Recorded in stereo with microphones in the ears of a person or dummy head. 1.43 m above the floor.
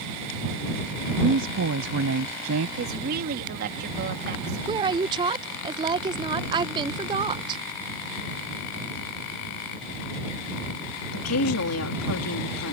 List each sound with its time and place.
1.2 s a woman speaking: 75° right (ahead or behind)
2.8 s a woman speaking: 50° right (ahead or behind)
4.7 s a woman speaking: 25° right (ahead or behind)
11.1 s a woman speaking: 85° left